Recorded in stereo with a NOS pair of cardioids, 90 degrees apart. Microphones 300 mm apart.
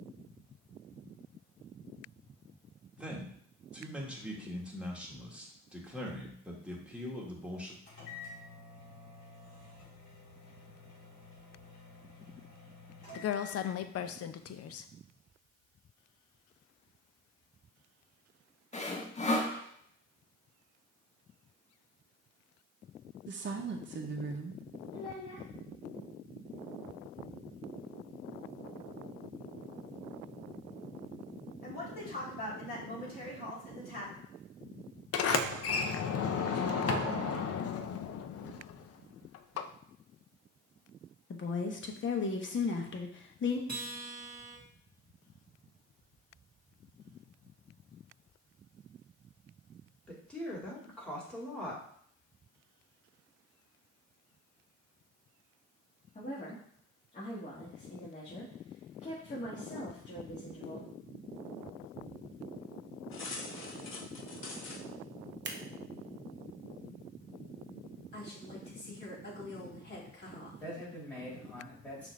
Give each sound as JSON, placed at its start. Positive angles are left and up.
{"t": 3.0, "sound": "a man speaking", "azimuth_deg": -5, "distance_m": 1.4}
{"t": 7.9, "sound": "a microwave", "azimuth_deg": 40, "distance_m": 2.5}
{"t": 13.2, "sound": "a woman speaking", "azimuth_deg": 55, "distance_m": 0.6}
{"t": 18.7, "sound": "sawing", "azimuth_deg": 25, "distance_m": 1.0}
{"t": 23.3, "sound": "a woman speaking", "azimuth_deg": -40, "distance_m": 0.8}
{"t": 24.9, "sound": "a child speaking", "azimuth_deg": 15, "distance_m": 2.5}
{"t": 31.6, "sound": "a woman speaking", "azimuth_deg": 30, "distance_m": 3.0}
{"t": 35.1, "sound": "a sliding door", "azimuth_deg": 50, "distance_m": 0.5}
{"t": 41.3, "sound": "a woman speaking", "azimuth_deg": 40, "distance_m": 1.0}
{"t": 43.7, "sound": "a guitar", "azimuth_deg": -30, "distance_m": 1.3}
{"t": 50.1, "sound": "a woman speaking", "azimuth_deg": 5, "distance_m": 2.0}
{"t": 56.1, "sound": "a woman speaking", "azimuth_deg": 25, "distance_m": 1.7}
{"t": 63.1, "sound": "cutlery clinking", "azimuth_deg": 45, "distance_m": 1.0}
{"t": 65.5, "sound": "scissors", "azimuth_deg": -40, "distance_m": 0.7}
{"t": 68.1, "sound": "a woman speaking", "azimuth_deg": 35, "distance_m": 3.0}
{"t": 70.6, "sound": "a man speaking", "azimuth_deg": 5, "distance_m": 2.5}